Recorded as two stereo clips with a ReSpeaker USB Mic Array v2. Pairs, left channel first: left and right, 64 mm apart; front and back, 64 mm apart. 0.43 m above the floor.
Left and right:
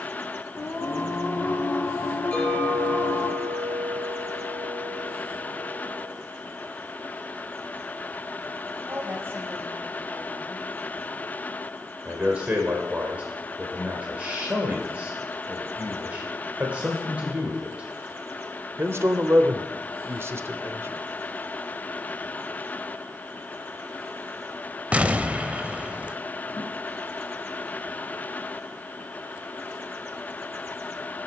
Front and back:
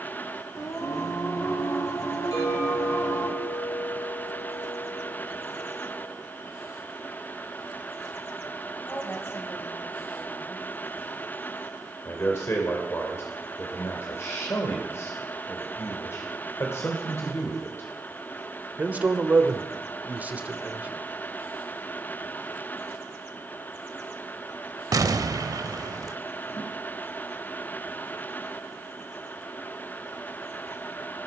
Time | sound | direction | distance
0.6 | singing | 35° left | 1.6 m
2.3 | a clink | 20° left | 7 m
8.9 | a woman speaking | 45° right | 2.5 m
12.1 | a man speaking | 30° right | 1.8 m
18.8 | a man speaking | 125° right | 1.1 m
24.9 | an explosion | 160° right | 0.5 m
26.5 | a thud | 15° right | 5.5 m